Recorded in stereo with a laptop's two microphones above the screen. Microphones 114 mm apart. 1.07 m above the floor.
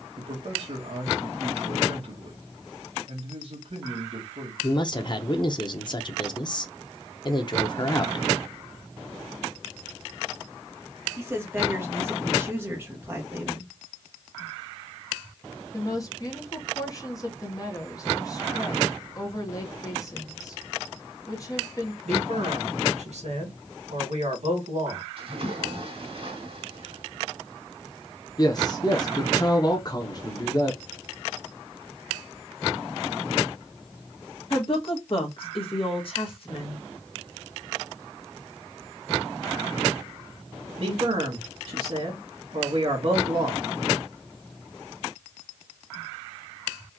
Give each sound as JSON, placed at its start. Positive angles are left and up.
{"t": 0.2, "sound": "a man speaking", "side_deg": -50, "distance_m": 1.3}
{"t": 4.6, "sound": "a man speaking", "side_deg": 40, "distance_m": 0.6}
{"t": 11.2, "sound": "a woman speaking", "side_deg": -20, "distance_m": 1.1}
{"t": 15.7, "sound": "a woman speaking", "side_deg": 30, "distance_m": 0.8}
{"t": 22.1, "sound": "a man speaking", "side_deg": -70, "distance_m": 1.7}
{"t": 25.2, "sound": "a splash", "side_deg": -45, "distance_m": 2.0}
{"t": 28.4, "sound": "a man speaking", "side_deg": 35, "distance_m": 0.9}
{"t": 34.5, "sound": "a woman speaking", "side_deg": 50, "distance_m": 1.1}
{"t": 40.8, "sound": "a man speaking", "side_deg": -50, "distance_m": 1.4}